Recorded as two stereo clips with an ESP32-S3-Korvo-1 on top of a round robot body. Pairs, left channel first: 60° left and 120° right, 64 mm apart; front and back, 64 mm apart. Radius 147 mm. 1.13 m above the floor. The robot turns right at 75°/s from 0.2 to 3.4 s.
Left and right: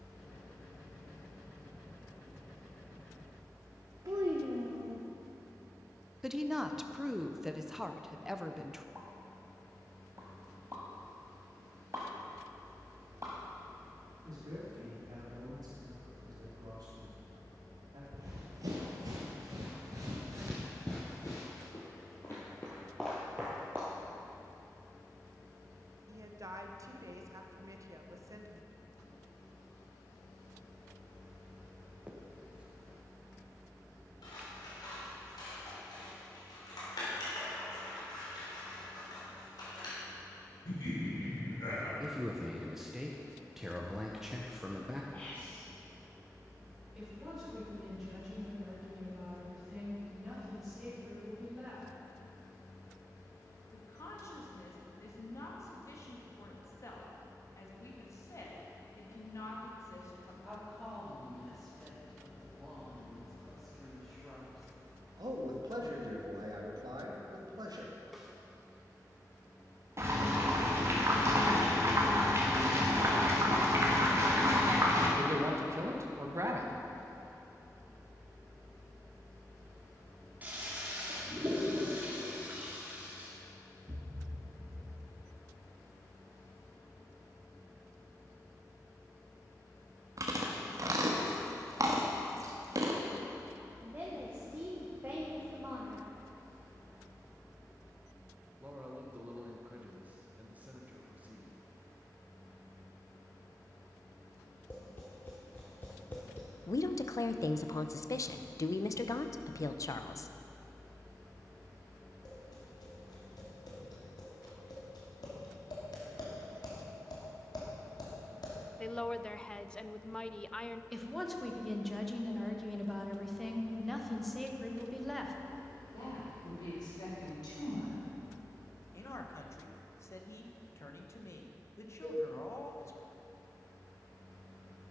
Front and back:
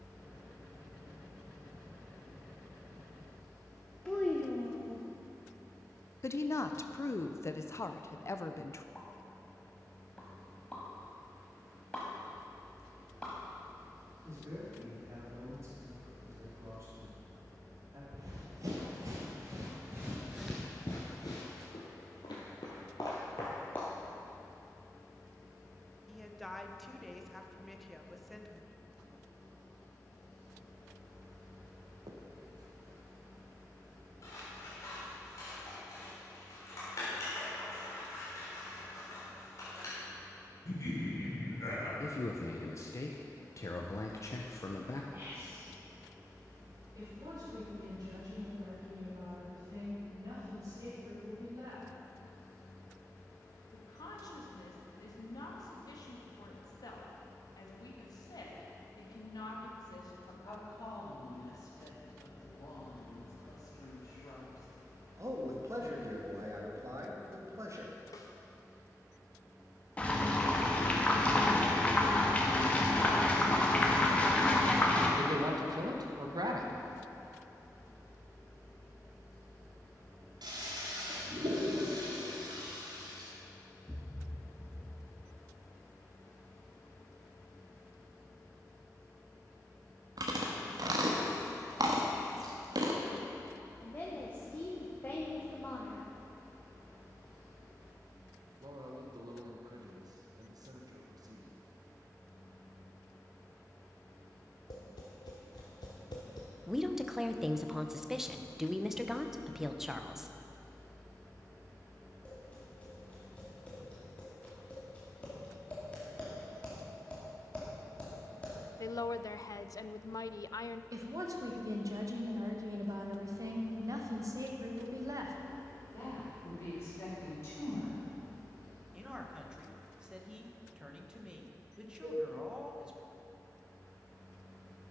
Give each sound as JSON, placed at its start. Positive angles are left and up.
{"t": 4.0, "sound": "a child speaking", "azimuth_deg": -80, "distance_m": 0.9}
{"t": 6.2, "sound": "a woman speaking", "azimuth_deg": -40, "distance_m": 0.7}
{"t": 8.9, "sound": "a pop", "azimuth_deg": -70, "distance_m": 1.0}
{"t": 14.2, "sound": "a man speaking", "azimuth_deg": -140, "distance_m": 3.0}
{"t": 18.1, "sound": "running footsteps", "azimuth_deg": -150, "distance_m": 2.0}
{"t": 21.7, "sound": "footsteps", "azimuth_deg": 10, "distance_m": 1.6}
{"t": 26.1, "sound": "a woman speaking", "azimuth_deg": -90, "distance_m": 1.2}
{"t": 32.1, "sound": "a finger snap", "azimuth_deg": 165, "distance_m": 1.0}
{"t": 34.2, "sound": "scissors", "azimuth_deg": 45, "distance_m": 3.5}
{"t": 40.6, "sound": "laughter", "azimuth_deg": 40, "distance_m": 4.5}
{"t": 42.0, "sound": "a man speaking", "azimuth_deg": -35, "distance_m": 0.9}
{"t": 45.1, "sound": "whispering", "azimuth_deg": 125, "distance_m": 1.7}
{"t": 47.0, "sound": "a woman speaking", "azimuth_deg": 155, "distance_m": 5.0}
{"t": 53.7, "sound": "a woman speaking", "azimuth_deg": 15, "distance_m": 2.0}
{"t": 60.4, "sound": "a woman speaking", "azimuth_deg": -30, "distance_m": 2.5}
{"t": 65.2, "sound": "a man speaking", "azimuth_deg": -140, "distance_m": 1.5}
{"t": 68.1, "sound": "a snare drum", "azimuth_deg": -35, "distance_m": 0.6}
{"t": 70.0, "sound": "boiling", "azimuth_deg": -70, "distance_m": 1.6}
{"t": 75.2, "sound": "a man speaking", "azimuth_deg": -170, "distance_m": 1.3}
{"t": 80.4, "sound": "a toilet flushing", "azimuth_deg": 175, "distance_m": 2.0}
{"t": 83.9, "sound": "a thud", "azimuth_deg": -110, "distance_m": 0.7}
{"t": 90.2, "sound": "chewing", "azimuth_deg": -160, "distance_m": 1.0}
{"t": 93.8, "sound": "a woman speaking", "azimuth_deg": -65, "distance_m": 1.4}
{"t": 98.6, "sound": "a man speaking", "azimuth_deg": 170, "distance_m": 1.2}
{"t": 104.7, "sound": "tapping", "azimuth_deg": -5, "distance_m": 0.9}
{"t": 106.7, "sound": "a woman speaking", "azimuth_deg": 95, "distance_m": 0.6}
{"t": 112.2, "sound": "tapping", "azimuth_deg": 70, "distance_m": 2.0}
{"t": 118.8, "sound": "a woman speaking", "azimuth_deg": -15, "distance_m": 0.5}
{"t": 120.9, "sound": "a woman speaking", "azimuth_deg": 145, "distance_m": 1.4}
{"t": 125.9, "sound": "a woman speaking", "azimuth_deg": 50, "distance_m": 4.5}
{"t": 128.9, "sound": "a man speaking", "azimuth_deg": 100, "distance_m": 1.2}
{"t": 132.0, "sound": "a cowbell", "azimuth_deg": 130, "distance_m": 4.0}